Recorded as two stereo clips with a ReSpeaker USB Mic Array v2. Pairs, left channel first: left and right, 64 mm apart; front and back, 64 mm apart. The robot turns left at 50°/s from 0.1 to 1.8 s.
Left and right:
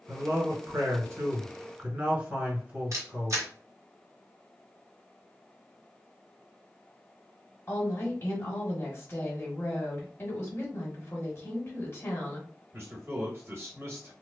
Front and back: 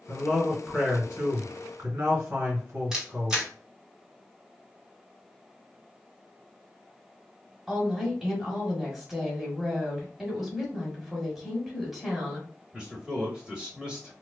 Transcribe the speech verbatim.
The love of prayer, too, could now find full scope. All night and all the next day they rode, and it was midnight before they came to the town. Mister Phillips dismissed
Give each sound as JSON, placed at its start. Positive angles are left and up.
{"t": 0.1, "sound": "a man speaking", "azimuth_deg": -50, "distance_m": 1.7}
{"t": 2.9, "sound": "a camera shutter", "azimuth_deg": -105, "distance_m": 0.8}
{"t": 7.7, "sound": "a woman speaking", "azimuth_deg": 100, "distance_m": 1.1}
{"t": 12.7, "sound": "a man speaking", "azimuth_deg": -110, "distance_m": 1.1}